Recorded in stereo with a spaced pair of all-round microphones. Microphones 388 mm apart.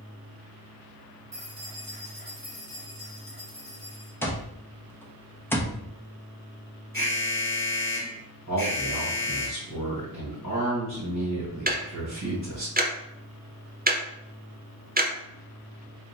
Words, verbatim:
All the elephants were in arms immediately to refute this.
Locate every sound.
1.3 s keys jangling: 40° right (ahead or behind), 1.0 m; by 4.1 s 15° right (ahead or behind), 3.5 m
4.2 s an alarm clock: 5° left (ahead or behind), 0.6 m
6.9 s an alarm: 5° left (ahead or behind), 2 m
8.5 s a man speaking: 45° right (ahead or behind), 1.2 m
11.7 s ticking: 25° right (ahead or behind), 0.5 m